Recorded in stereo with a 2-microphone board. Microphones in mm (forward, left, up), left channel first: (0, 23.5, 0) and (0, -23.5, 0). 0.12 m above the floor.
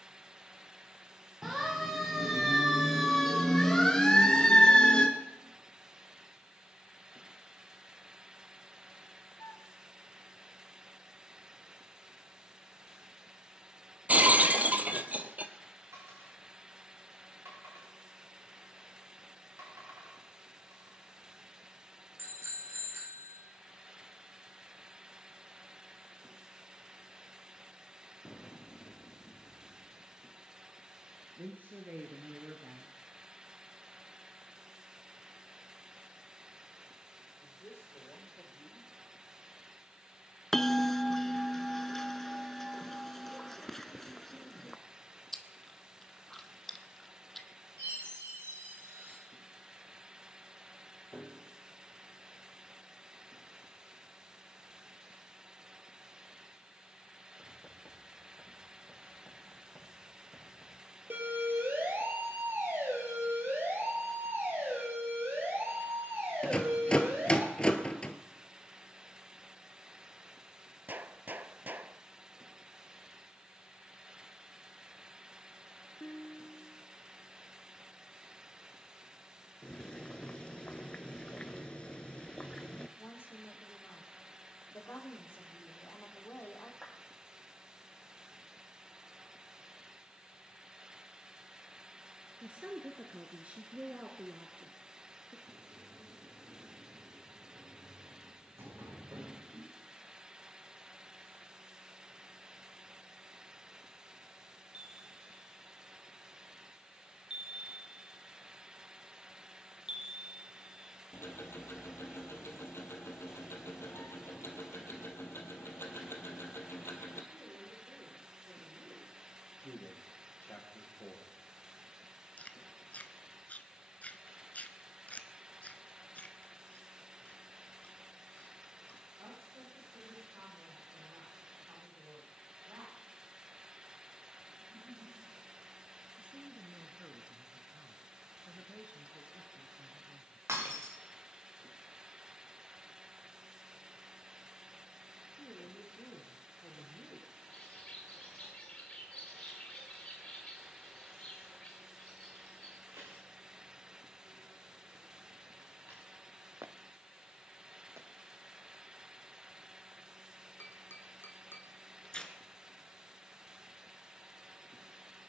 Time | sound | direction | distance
1.4 | a siren | 10° right (ahead or behind) | 3.5 m
9.4 | a flute | 80° left | 5.5 m
14.1 | breaking glass | 35° right (ahead or behind) | 1.0 m
15.9 | a dropped coin | 85° right | 9 m
22.2 | a bicycle bell | 70° right (ahead or behind) | 4.5 m
28.2 | an explosion | 30° left (ahead or behind) | 2.5 m
31.4 | a woman speaking | 40° right (ahead or behind) | 1.9 m
37.4 | a man speaking | 55° left (ahead or behind) | 4.5 m
40.5 | a bell | 5° left (ahead or behind) | 0.5 m
45.3 | chewing | 5° left (ahead or behind) | 1.3 m
47.8 | a chime | 80° right | 8.5 m
51.1 | a piano | 25° left (ahead or behind) | 2.5 m
57.4 | writing | centre (ahead or behind) | 7 m
61.1 | a siren | 50° right (ahead or behind) | 3 m
66.4 | a rattle | 20° left (ahead or behind) | 1.5 m
70.9 | a gunshot | 40° right (ahead or behind) | 0.5 m
76.0 | a guitar | 40° left (ahead or behind) | 1.1 m
79.6 | boiling | 25° left (ahead or behind) | 0.6 m
83.0 | a woman speaking | 50° left (ahead or behind) | 4.5 m
86.8 | a clap | centre (ahead or behind) | 7 m
92.4 | a woman speaking | 25° right (ahead or behind) | 1.3 m
95.5 | a sliding door | 80° right | 8 m
99.5 | knocking | 55° right (ahead or behind) | 8 m
104.7 | a chime | 20° right (ahead or behind) | 2.5 m
111.1 | ticking | 55° left (ahead or behind) | 2.5 m
117.3 | a woman speaking | 80° right | 9 m
119.6 | a man speaking | 45° left (ahead or behind) | 5 m
122.4 | chewing | 35° left (ahead or behind) | 0.8 m
129.2 | a woman speaking | 80° right | 8 m
134.6 | a giggle | 60° right (ahead or behind) | 9 m
136.1 | a woman speaking | 25° right (ahead or behind) | 1.6 m
140.5 | breaking glass | 80° right | 6 m
145.4 | a woman speaking | 55° left (ahead or behind) | 3.5 m
147.5 | a bird | 25° left (ahead or behind) | 3.5 m
152.9 | dishes clattering | 85° right | 6 m
156.6 | footsteps | 65° right (ahead or behind) | 0.7 m
160.6 | tapping | 50° left (ahead or behind) | 2 m
162.0 | tearing paper | 20° left (ahead or behind) | 1.8 m